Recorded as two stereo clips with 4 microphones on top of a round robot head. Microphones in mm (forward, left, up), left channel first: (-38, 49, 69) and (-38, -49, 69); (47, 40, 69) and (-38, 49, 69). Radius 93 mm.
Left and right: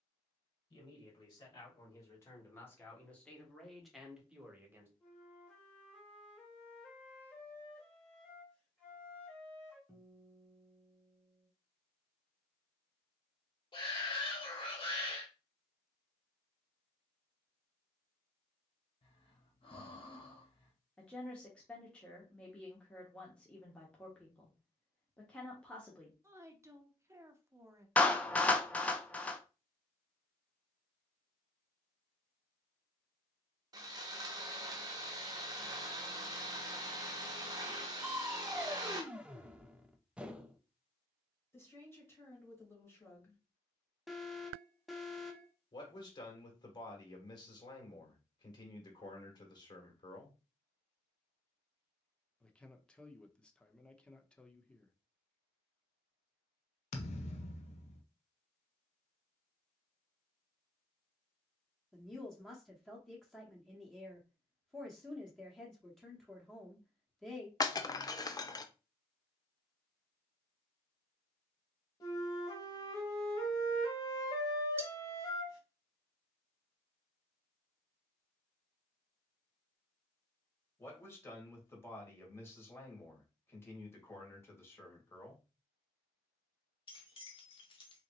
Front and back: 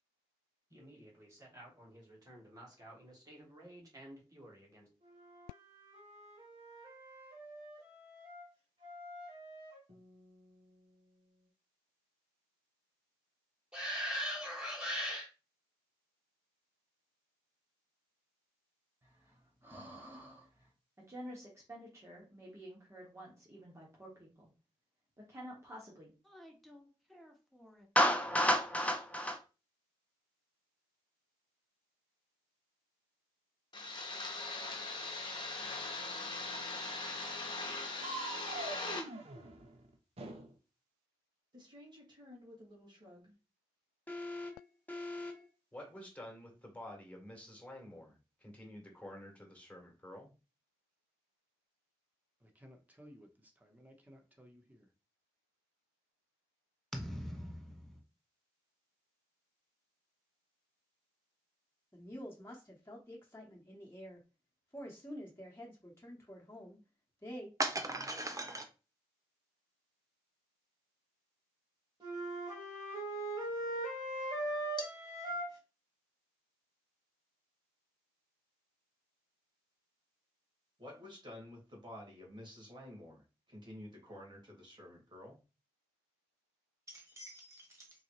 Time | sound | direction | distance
0.7 | a man speaking | 130° left | 2.5 m
5.0 | a flute | 170° left | 2.5 m
9.9 | a guitar | 165° right | 1.3 m
13.7 | a shout | 105° left | 1.9 m
19.0 | breathing | 115° left | 1.9 m
21.0 | a woman speaking | 160° left | 1.5 m
26.2 | a woman speaking | 90° right | 1.0 m
28.0 | a clap | 40° left | 0.7 m
33.7 | sawing | 40° right | 0.7 m
38.0 | crushing | 170° right | 0.5 m
41.5 | a woman speaking | 155° left | 2.5 m
44.1 | an alarm | straight ahead | 1.0 m
45.7 | a man speaking | 65° left | 1.9 m
52.4 | a man speaking | 150° left | 0.9 m
56.9 | a thud | 80° left | 0.8 m
61.9 | a woman speaking | 10° left | 1.0 m
67.6 | breaking glass | 130° left | 0.7 m
72.0 | a flute | 140° left | 1.9 m
74.8 | cutlery clinking | 25° right | 1.0 m
80.8 | a man speaking | 155° left | 2.5 m
86.9 | keys jangling | 120° left | 1.4 m